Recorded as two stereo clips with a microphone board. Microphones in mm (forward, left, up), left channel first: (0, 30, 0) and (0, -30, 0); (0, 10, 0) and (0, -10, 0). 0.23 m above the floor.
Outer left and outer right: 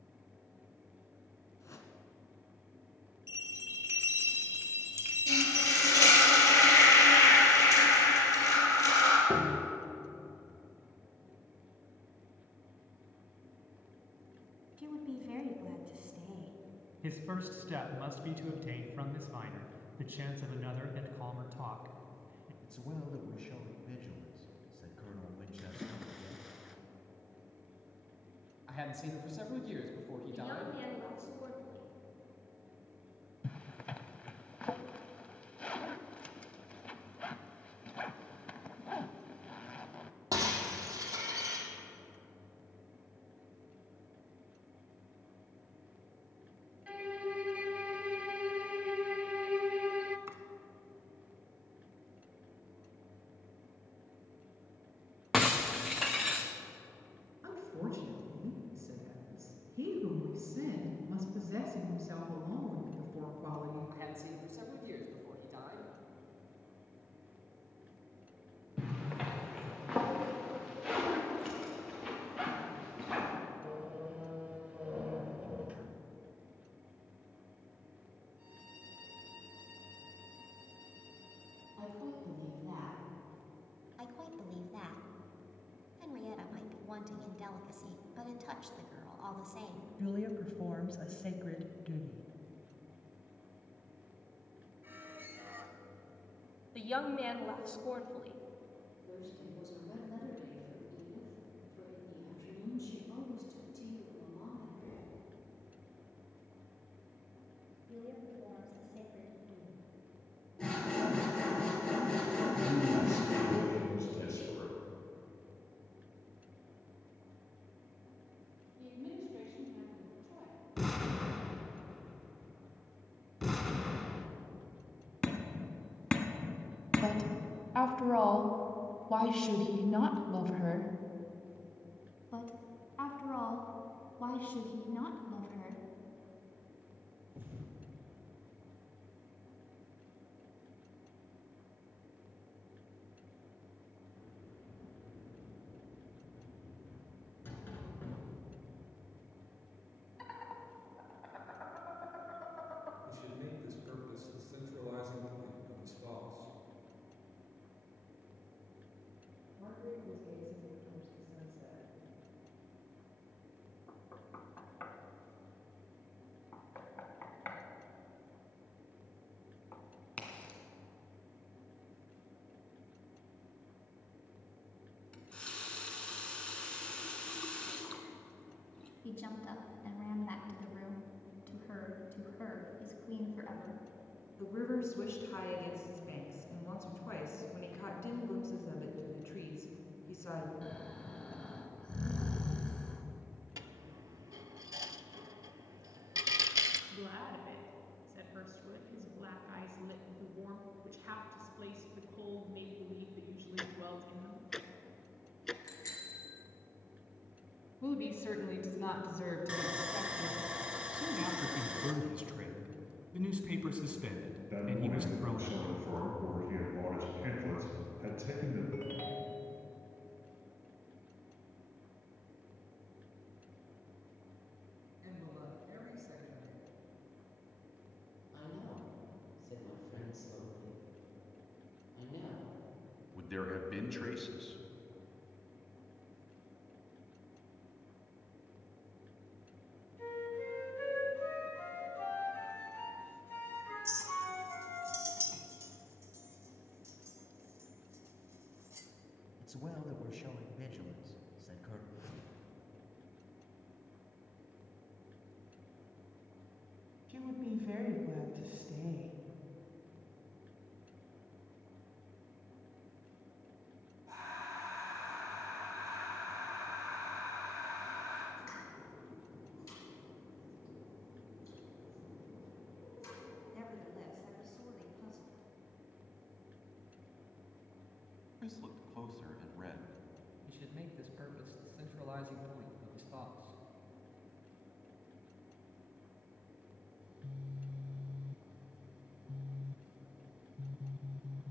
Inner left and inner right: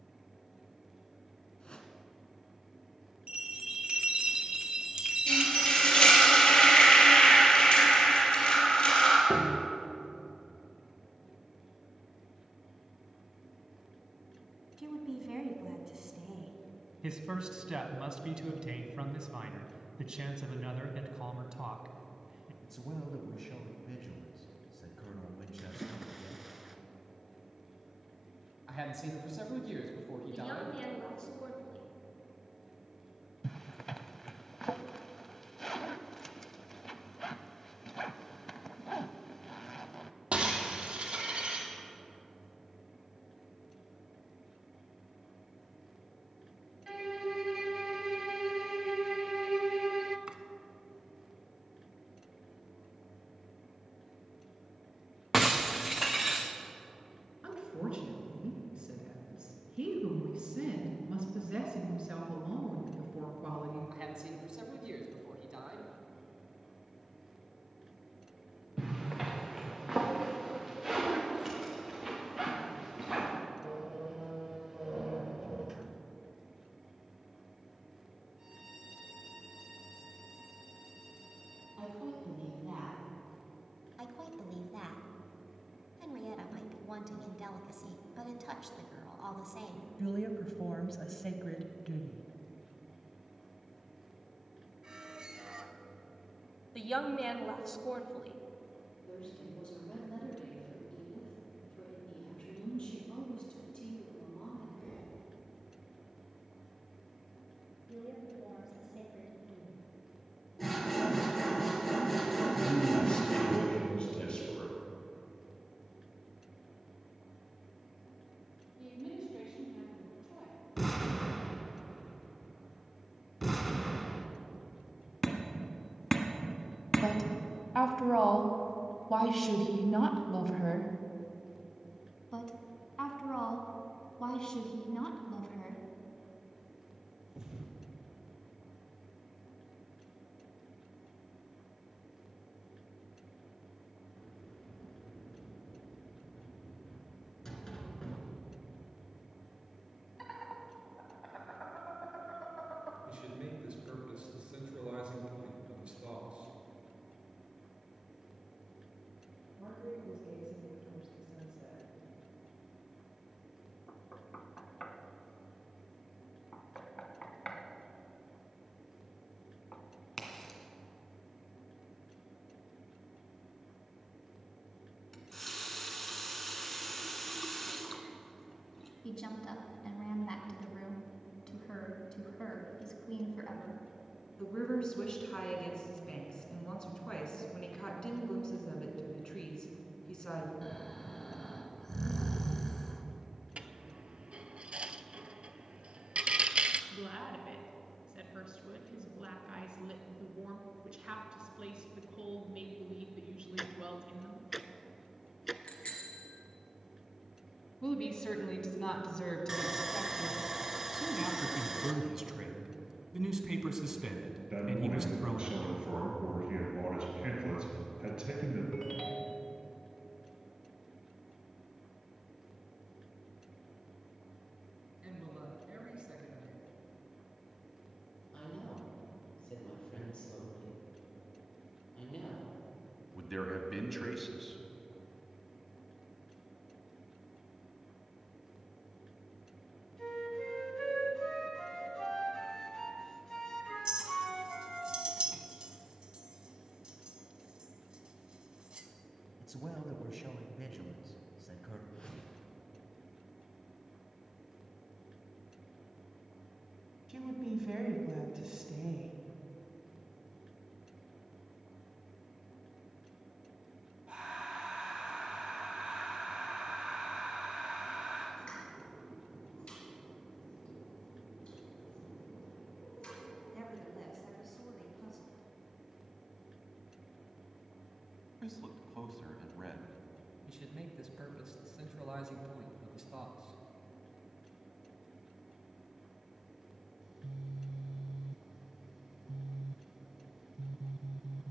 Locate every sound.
1.6 s a whoosh: 60° left (ahead or behind), 1.6 m
3.3 s a bell: 45° right (ahead or behind), 1.5 m
5.3 s frying: 70° left (ahead or behind), 4.5 m
9.3 s a piano: 45° right (ahead or behind), 0.9 m
14.8 s a woman speaking: 20° right (ahead or behind), 1.6 m
17.0 s a man speaking: 35° right (ahead or behind), 1.4 m
22.6 s a man speaking: 15° left (ahead or behind), 1.3 m
25.6 s a splash: 5° right (ahead or behind), 1.1 m
28.7 s a man speaking: centre (ahead or behind), 1.3 m
30.3 s a woman speaking: 45° left (ahead or behind), 3 m
33.4 s a zipper: 20° left (ahead or behind), 0.6 m
40.3 s breaking glass: 80° right, 2.5 m
46.9 s a violin: 20° right (ahead or behind), 0.7 m
50.3 s chopping: 50° right (ahead or behind), 1.0 m
55.3 s breaking glass: 5° right (ahead or behind), 1.8 m
57.4 s a woman speaking: 55° right (ahead or behind), 3 m
63.9 s a man speaking: 45° right (ahead or behind), 2 m
68.8 s a zipper: 5° right (ahead or behind), 3.5 m
73.6 s a squeak: 20° right (ahead or behind), 1.3 m
78.4 s a violin: 25° right (ahead or behind), 5 m
81.8 s a woman speaking: 75° right (ahead or behind), 6 m
84.0 s a woman speaking: 10° right (ahead or behind), 1.4 m
90.0 s a woman speaking: 15° left (ahead or behind), 1.0 m
94.8 s a squeak: 35° right (ahead or behind), 1.0 m
96.8 s a woman speaking: 20° left (ahead or behind), 0.9 m
99.1 s a woman speaking: 60° left (ahead or behind), 5.5 m
104.8 s breathing: 40° left (ahead or behind), 1.8 m
107.9 s a woman speaking: 10° right (ahead or behind), 5 m
110.6 s sawing: 10° left (ahead or behind), 4 m
112.6 s a man speaking: 60° left (ahead or behind), 6.5 m
118.8 s a woman speaking: 30° right (ahead or behind), 6 m
120.8 s an explosion: 5° left (ahead or behind), 1.4 m
125.2 s hammering: 15° left (ahead or behind), 1.4 m
127.0 s a woman speaking: 10° left (ahead or behind), 1.1 m
132.3 s a woman speaking: 35° left (ahead or behind), 1.8 m
137.3 s a thud: 30° right (ahead or behind), 2.5 m
144.2 s a sliding door: 35° left (ahead or behind), 2.5 m
150.2 s laughter: 5° left (ahead or behind), 1.5 m
153.1 s a man speaking: 65° right (ahead or behind), 4 m
159.6 s a woman speaking: 35° right (ahead or behind), 5 m
163.9 s knocking: 45° left (ahead or behind), 1.1 m
170.2 s a crack: 20° left (ahead or behind), 2 m
175.1 s a running tap: 15° left (ahead or behind), 1.7 m
179.0 s a woman speaking: 35° left (ahead or behind), 2 m
184.4 s a woman speaking: 45° left (ahead or behind), 2.5 m
190.6 s snoring: 20° left (ahead or behind), 2.0 m
193.6 s a dropped coin: 80° right, 0.6 m
196.9 s a woman speaking: 50° right (ahead or behind), 2.5 m
203.6 s ticking: 5° left (ahead or behind), 0.5 m
205.6 s a bicycle bell: 70° left (ahead or behind), 2.5 m
207.8 s a woman speaking: 40° left (ahead or behind), 1.8 m
209.5 s sawing: 20° right (ahead or behind), 1.0 m
210.9 s a man speaking: 20° right (ahead or behind), 1.6 m
214.5 s a man speaking: 45° right (ahead or behind), 4 m
218.7 s a ringtone: 45° left (ahead or behind), 1.2 m
225.0 s a woman speaking: 65° right (ahead or behind), 2.5 m
228.3 s a woman speaking: 75° left (ahead or behind), 5.5 m
233.2 s a man speaking: centre (ahead or behind), 1.5 m
240.0 s a flute: 35° left (ahead or behind), 2 m
243.8 s a clink: 50° right (ahead or behind), 0.9 m
249.4 s a man speaking: centre (ahead or behind), 1.2 m
251.9 s a whoosh: 60° left (ahead or behind), 3.5 m
257.1 s a woman speaking: 25° right (ahead or behind), 1.7 m
264.1 s breathing: 60° right (ahead or behind), 5 m
268.4 s a pop: 70° left (ahead or behind), 4.5 m
273.5 s a woman speaking: 5° left (ahead or behind), 2 m
278.4 s a man speaking: centre (ahead or behind), 1.3 m
280.5 s a man speaking: 25° right (ahead or behind), 1.1 m
287.0 s a phone buzzing: 25° right (ahead or behind), 0.8 m